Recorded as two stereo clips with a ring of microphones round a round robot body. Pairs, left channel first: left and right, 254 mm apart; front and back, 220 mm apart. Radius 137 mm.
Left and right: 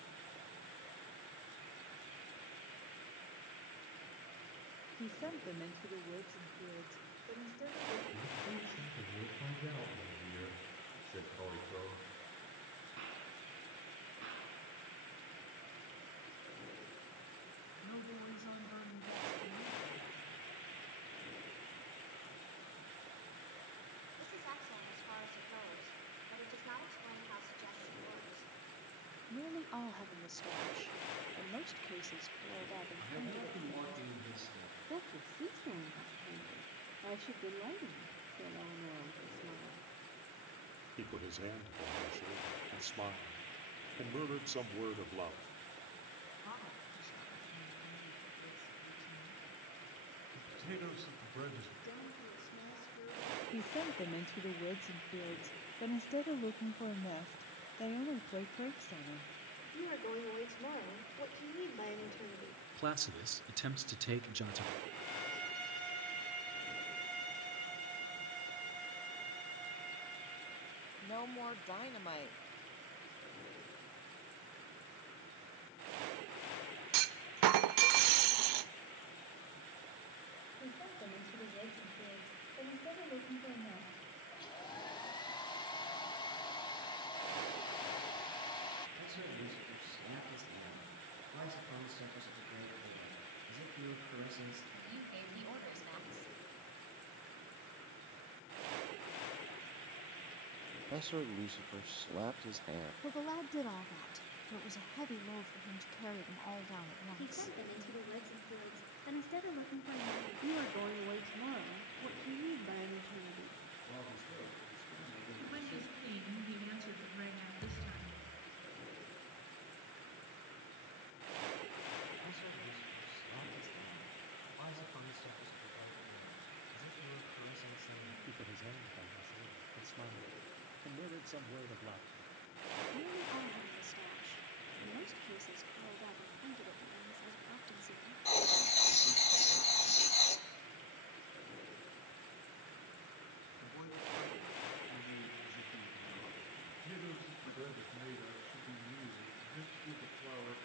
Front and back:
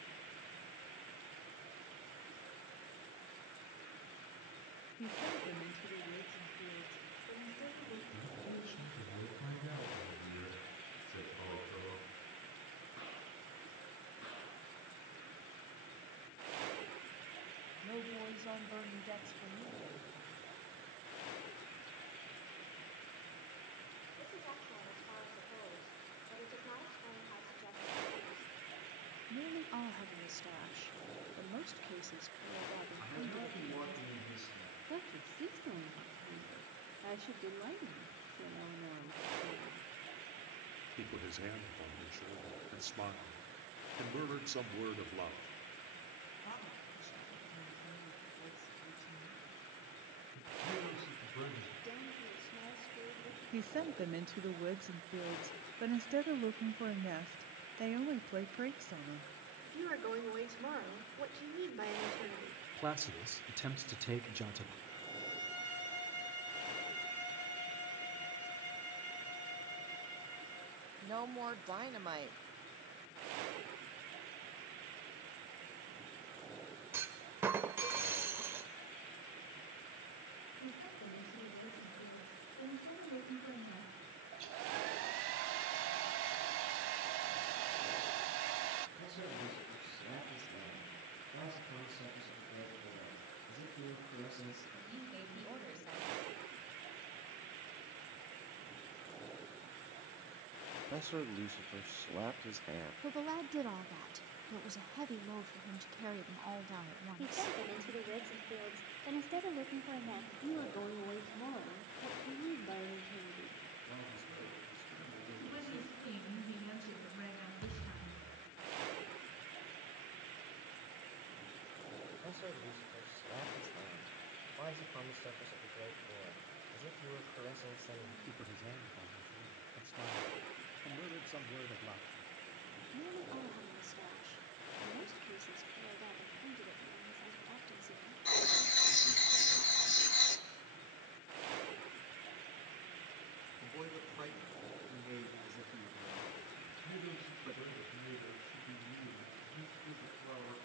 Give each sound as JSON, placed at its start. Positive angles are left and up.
{"t": 5.0, "sound": "a woman speaking", "azimuth_deg": 30, "distance_m": 1.2}
{"t": 8.1, "sound": "a man speaking", "azimuth_deg": 10, "distance_m": 6.5}
{"t": 13.0, "sound": "a gunshot", "azimuth_deg": -45, "distance_m": 7.5}
{"t": 17.8, "sound": "a woman speaking", "azimuth_deg": 110, "distance_m": 3.5}
{"t": 24.2, "sound": "a woman speaking", "azimuth_deg": -70, "distance_m": 3.0}
{"t": 29.3, "sound": "a woman speaking", "azimuth_deg": 180, "distance_m": 1.1}
{"t": 33.0, "sound": "a man speaking", "azimuth_deg": -30, "distance_m": 6.5}
{"t": 34.9, "sound": "a woman speaking", "azimuth_deg": -150, "distance_m": 1.3}
{"t": 41.0, "sound": "a man speaking", "azimuth_deg": -150, "distance_m": 1.8}
{"t": 46.4, "sound": "a woman speaking", "azimuth_deg": 60, "distance_m": 5.0}
{"t": 50.4, "sound": "a man speaking", "azimuth_deg": -45, "distance_m": 3.5}
{"t": 51.8, "sound": "a woman speaking", "azimuth_deg": 70, "distance_m": 8.5}
{"t": 53.5, "sound": "a woman speaking", "azimuth_deg": 150, "distance_m": 0.8}
{"t": 59.6, "sound": "a woman speaking", "azimuth_deg": 150, "distance_m": 2.5}
{"t": 62.8, "sound": "a man speaking", "azimuth_deg": -100, "distance_m": 1.3}
{"t": 64.9, "sound": "a violin", "azimuth_deg": 5, "distance_m": 8.0}
{"t": 71.0, "sound": "a woman speaking", "azimuth_deg": 130, "distance_m": 0.6}
{"t": 76.9, "sound": "a clunk", "azimuth_deg": -100, "distance_m": 0.5}
{"t": 80.6, "sound": "a woman speaking", "azimuth_deg": 15, "distance_m": 3.0}
{"t": 84.3, "sound": "a hair dryer", "azimuth_deg": 165, "distance_m": 0.6}
{"t": 89.0, "sound": "a man speaking", "azimuth_deg": -50, "distance_m": 9.0}
{"t": 94.7, "sound": "a woman speaking", "azimuth_deg": -95, "distance_m": 4.0}
{"t": 100.9, "sound": "a man speaking", "azimuth_deg": -120, "distance_m": 0.6}
{"t": 103.0, "sound": "a woman speaking", "azimuth_deg": 140, "distance_m": 0.7}
{"t": 107.2, "sound": "a woman speaking", "azimuth_deg": 120, "distance_m": 2.0}
{"t": 110.3, "sound": "a woman speaking", "azimuth_deg": -65, "distance_m": 1.8}
{"t": 113.9, "sound": "a man speaking", "azimuth_deg": 25, "distance_m": 9.5}
{"t": 115.4, "sound": "a woman speaking", "azimuth_deg": -40, "distance_m": 6.0}
{"t": 117.6, "sound": "a thud", "azimuth_deg": 35, "distance_m": 9.5}
{"t": 122.2, "sound": "a man speaking", "azimuth_deg": 100, "distance_m": 3.0}
{"t": 128.3, "sound": "a man speaking", "azimuth_deg": -105, "distance_m": 1.3}
{"t": 132.9, "sound": "a woman speaking", "azimuth_deg": -125, "distance_m": 1.3}
{"t": 138.2, "sound": "writing", "azimuth_deg": 25, "distance_m": 1.4}
{"t": 143.6, "sound": "a man speaking", "azimuth_deg": 105, "distance_m": 5.0}
{"t": 146.6, "sound": "a man speaking", "azimuth_deg": -5, "distance_m": 7.5}